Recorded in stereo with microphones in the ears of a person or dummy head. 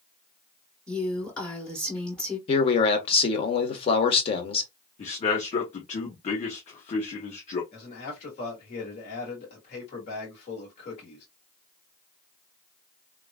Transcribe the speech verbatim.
You are listening to. Here we are apt to see only the flower stems. He snatched up the two biggest fish in his jar. As an afterthought, he had added a paper bag full of cookies.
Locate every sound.
0.9 s a woman speaking: 5° left (ahead or behind), 1.3 m
2.5 s a man speaking: 30° left (ahead or behind), 1.1 m
5.0 s a man speaking: 40° left (ahead or behind), 0.9 m
7.7 s a man speaking: 45° left (ahead or behind), 1.7 m